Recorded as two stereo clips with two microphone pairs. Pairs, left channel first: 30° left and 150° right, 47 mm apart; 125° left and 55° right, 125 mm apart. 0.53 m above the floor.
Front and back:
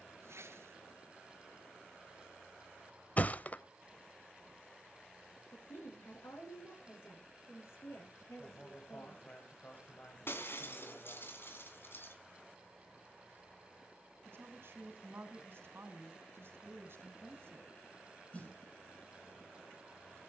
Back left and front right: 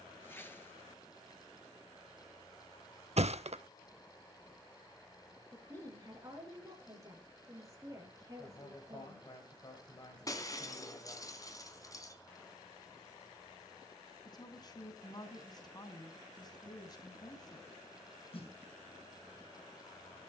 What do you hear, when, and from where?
0.2 s a whoosh: 165° right, 1.8 m
3.2 s a thud: 25° right, 0.6 m
5.5 s a woman speaking: 10° left, 9.5 m
8.4 s a man speaking: 75° left, 3 m
10.3 s breaking glass: 65° left, 3 m
14.2 s a woman speaking: straight behind, 3.5 m
18.3 s a snare drum: 85° left, 8 m